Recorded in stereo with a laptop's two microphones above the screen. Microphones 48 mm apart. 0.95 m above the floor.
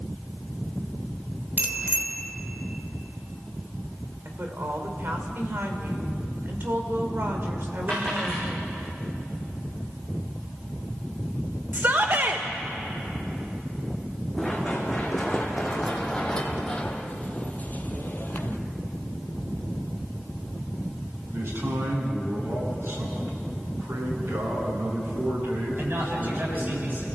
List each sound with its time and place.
1.6 s a bicycle bell: 35° right (ahead or behind), 2 m
4.2 s a woman speaking: 50° right (ahead or behind), 2.5 m
7.9 s a dropped coin: 40° right (ahead or behind), 8 m
11.7 s a shout: 45° right (ahead or behind), 1.0 m
14.4 s running footsteps: 5° left (ahead or behind), 3 m; by 18.6 s 45° left (ahead or behind), 1.3 m
21.3 s a man speaking: 65° right (ahead or behind), 8.5 m
25.8 s a man speaking: 45° right (ahead or behind), 8 m